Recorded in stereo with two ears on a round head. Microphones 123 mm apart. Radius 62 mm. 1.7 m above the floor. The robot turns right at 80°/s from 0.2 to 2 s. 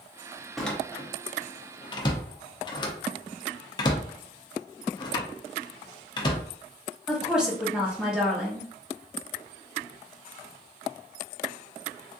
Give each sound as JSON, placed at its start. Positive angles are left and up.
{"t": 0.6, "sound": "a door slam", "side_deg": 0, "distance_m": 0.6}
{"t": 7.1, "sound": "a woman speaking", "side_deg": -5, "distance_m": 1.2}